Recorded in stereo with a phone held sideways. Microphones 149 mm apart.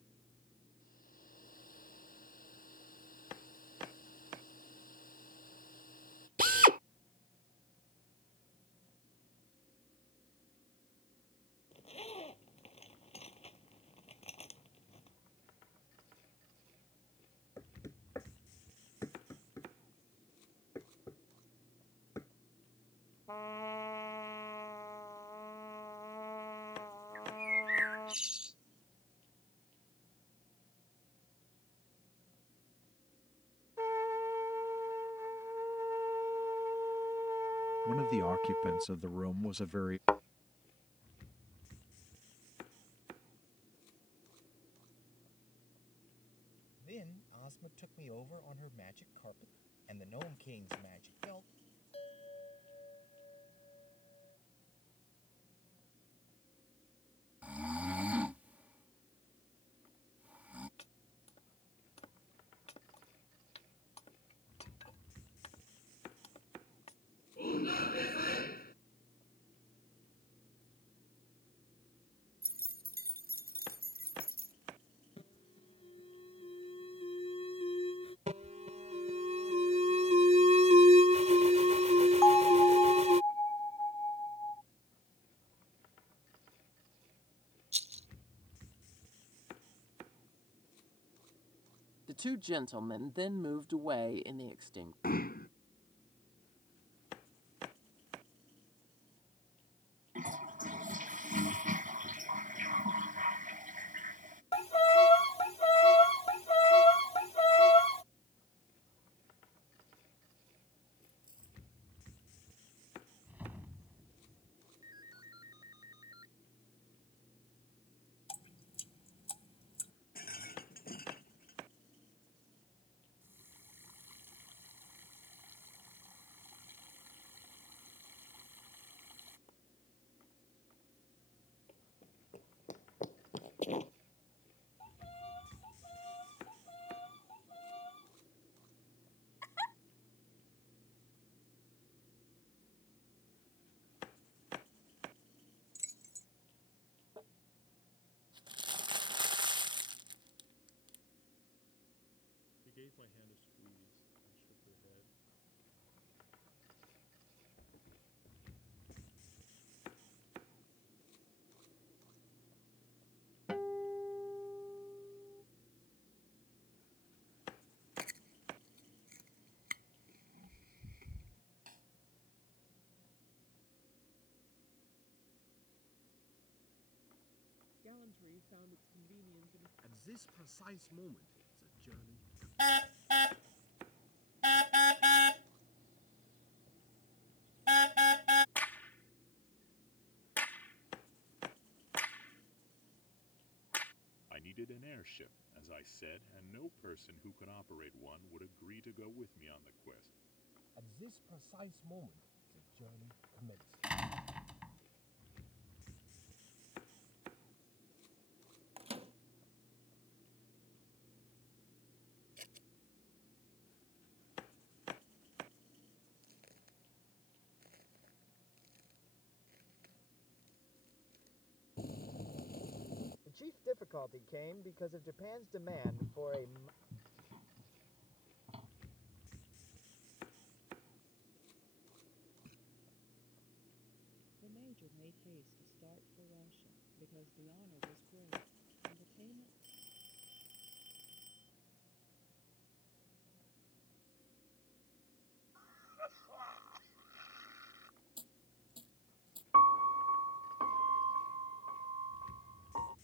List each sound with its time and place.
0.8 s a hair dryer: 65° left (ahead or behind)
6.4 s a drill: 70° right (ahead or behind)
11.7 s a zipper: 40° left (ahead or behind)
17.6 s knocking: 20° left (ahead or behind)
23.3 s a trumpet: 20° left (ahead or behind)
27.1 s a bird: 5° right (ahead or behind)
33.8 s a trumpet: 20° right (ahead or behind)
37.9 s a man speaking: 5° right (ahead or behind)
40.1 s a thud: 10° left (ahead or behind)
46.8 s a man speaking: 60° left (ahead or behind)
51.9 s a bell: 45° left (ahead or behind)
57.4 s snoring: 10° right (ahead or behind)
60.8 s chopping: 45° left (ahead or behind)
67.4 s a shout: 80° left
72.4 s keys jangling: 75° right (ahead or behind)
75.2 s an alarm: 40° left (ahead or behind)
78.3 s an alarm: 50° right (ahead or behind)
82.2 s a bell: 25° left (ahead or behind)
87.7 s a rattle: 45° right (ahead or behind)
92.1 s a woman speaking: 30° right (ahead or behind)
95.0 s hammering: 85° left
100.2 s a toilet flushing: 60° right (ahead or behind)
104.5 s a violin: 45° left (ahead or behind)
111.0 s keys jangling: 70° right (ahead or behind)
113.3 s a whoosh: 10° right (ahead or behind)
114.8 s a ringtone: 25° right (ahead or behind)
118.3 s dripping: 40° left (ahead or behind)
120.2 s a rattle: 75° left (ahead or behind)
123.2 s a running tap: 15° right (ahead or behind)
129.5 s chopping: 40° left (ahead or behind)
131.7 s running footsteps: 50° left (ahead or behind)
134.8 s a violin: 40° left (ahead or behind)
139.4 s a giggle: 15° left (ahead or behind)
145.8 s keys jangling: 20° right (ahead or behind)
147.2 s crumpling: 30° right (ahead or behind)
152.7 s a man speaking: 60° left (ahead or behind)
157.6 s a thud: 85° left
163.5 s a guitar: 5° right (ahead or behind)
168.0 s chewing: 80° right
171.7 s a snare drum: 65° right (ahead or behind)
177.8 s a woman speaking: 50° right (ahead or behind)
179.8 s a man speaking: centre (ahead or behind)
182.6 s a car horn: 65° right (ahead or behind)
188.6 s a crack: 15° left (ahead or behind)
194.3 s a man speaking: 75° left (ahead or behind)
200.8 s a man speaking: 35° right (ahead or behind)
203.8 s a door slam: 10° right (ahead or behind)
208.8 s a microwave: 40° right (ahead or behind)
212.4 s scissors: 70° right (ahead or behind)
216.2 s footsteps: 85° right
221.8 s boiling: 80° left
223.3 s a man speaking: 25° left (ahead or behind)
225.7 s a crack: 45° right (ahead or behind)
232.4 s a splash: 85° right
234.4 s a woman speaking: 45° right (ahead or behind)
239.6 s a phone ringing: 60° right (ahead or behind)
245.6 s a cough: 20° right (ahead or behind)
248.2 s a dropped coin: 35° right (ahead or behind)
249.5 s a piano: 45° right (ahead or behind)